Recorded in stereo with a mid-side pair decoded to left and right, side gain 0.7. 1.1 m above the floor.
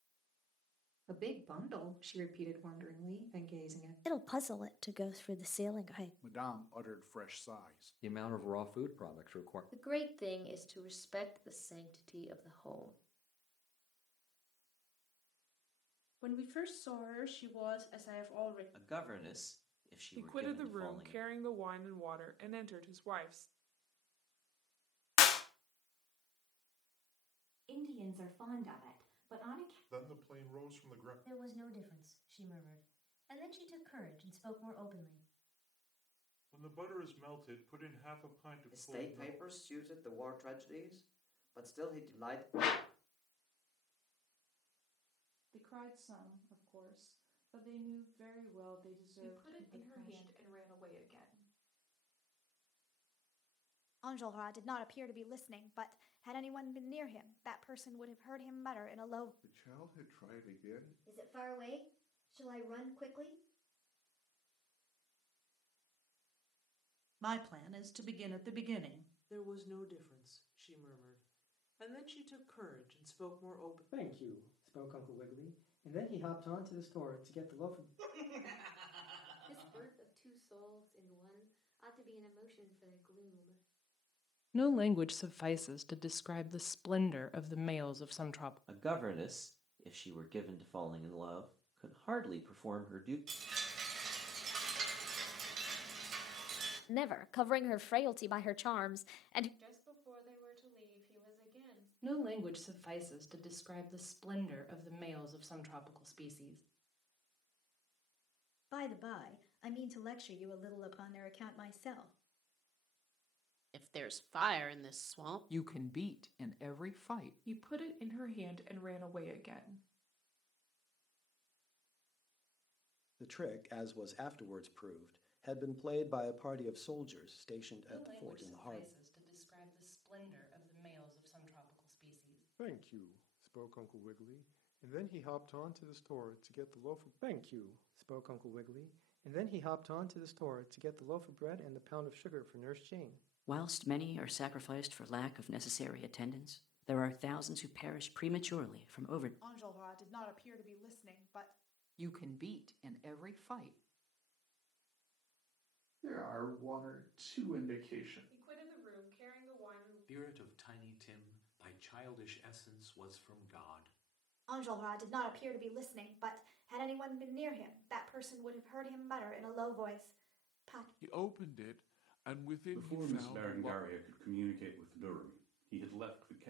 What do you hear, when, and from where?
1.1 s a woman speaking: 40° right, 2.5 m
4.0 s a woman speaking: 10° left, 0.7 m
6.2 s a man speaking: 20° left, 1.2 m
8.0 s a man speaking: 45° left, 0.9 m
9.7 s a woman speaking: straight ahead, 2 m
16.2 s a woman speaking: 70° left, 2.0 m
18.7 s a man speaking: 5° right, 2.5 m
20.2 s a woman speaking: 60° right, 1.0 m
25.2 s a clap: 65° left, 1.5 m
27.7 s a woman speaking: 45° right, 3 m
29.9 s a man speaking: 30° right, 3.5 m
31.2 s a woman speaking: 10° right, 6 m
36.5 s a man speaking: 10° right, 4 m
38.7 s a man speaking: 5° left, 4 m
42.5 s a whoosh: 55° left, 2.5 m
45.5 s a woman speaking: 45° right, 2 m
49.2 s a woman speaking: 10° left, 4 m
54.0 s a woman speaking: 35° left, 0.9 m
59.4 s a man speaking: 70° left, 1.4 m
61.1 s a woman speaking: straight ahead, 4.5 m
67.2 s a woman speaking: 35° right, 2.0 m
69.3 s a woman speaking: 10° left, 3 m
73.9 s a man speaking: 50° left, 2 m
78.0 s laughter: 65° right, 6.5 m
79.5 s a woman speaking: 5° right, 4.5 m
84.5 s a woman speaking: 20° left, 0.6 m
88.7 s a man speaking: 25° right, 1.1 m
93.3 s a chime: 45° right, 3.5 m
96.9 s a woman speaking: 60° left, 0.5 m
99.6 s a woman speaking: 30° right, 4.5 m
102.0 s a woman speaking: 10° right, 3 m
108.7 s a woman speaking: 50° left, 1.8 m
113.7 s a woman speaking: 35° right, 0.8 m
115.5 s a woman speaking: 15° left, 0.7 m
117.5 s a woman speaking: 5° right, 1.3 m
123.2 s a man speaking: 10° left, 1.3 m
127.8 s a woman speaking: 15° right, 6.5 m
132.6 s a man speaking: 65° left, 0.7 m
137.2 s a man speaking: 70° right, 0.7 m
143.5 s a man speaking: 40° left, 0.9 m
149.4 s a woman speaking: 30° left, 2 m
152.0 s a woman speaking: 20° right, 1.4 m
156.0 s a man speaking: 40° right, 3 m
158.3 s a woman speaking: 70° right, 6.5 m
160.1 s a man speaking: 55° left, 2.5 m
164.5 s a woman speaking: 45° right, 3 m
171.0 s a woman speaking: 65° left, 0.5 m
172.7 s a man speaking: 65° right, 1.4 m